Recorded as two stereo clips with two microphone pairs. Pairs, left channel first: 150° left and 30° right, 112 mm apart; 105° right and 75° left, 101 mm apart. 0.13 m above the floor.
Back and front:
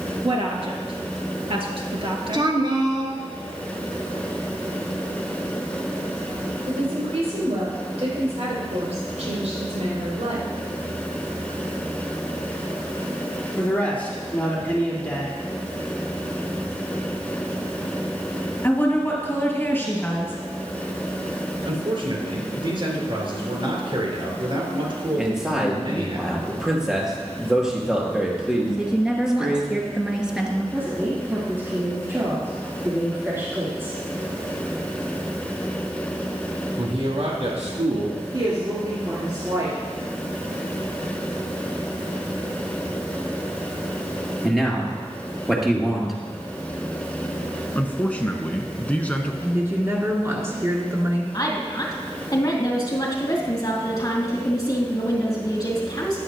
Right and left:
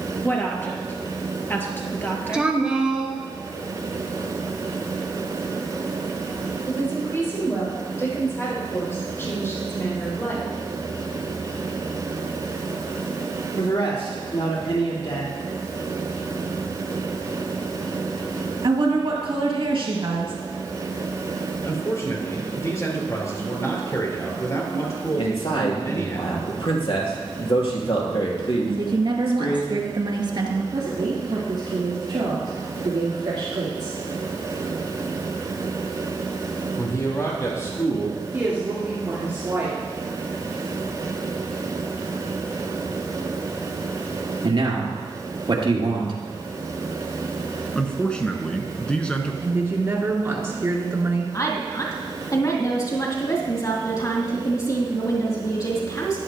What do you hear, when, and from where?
0.2 s a woman speaking: 40° right, 1.9 m
2.3 s a woman speaking: 5° right, 1.7 m
6.7 s a woman speaking: 40° right, 5 m
13.6 s a man speaking: 135° right, 4 m
18.6 s a woman speaking: 80° left, 2 m
21.6 s a man speaking: 55° right, 3 m
25.2 s a man speaking: 115° right, 2.5 m
28.7 s a woman speaking: 50° left, 1.8 m
30.7 s a woman speaking: 35° left, 3.5 m
36.8 s a man speaking: 50° right, 3.5 m
38.3 s a woman speaking: 10° left, 2.5 m
44.4 s a man speaking: 55° left, 2.5 m
47.8 s a man speaking: 165° right, 1.1 m
49.4 s a woman speaking: 20° left, 2 m
51.3 s a woman speaking: 160° right, 3.5 m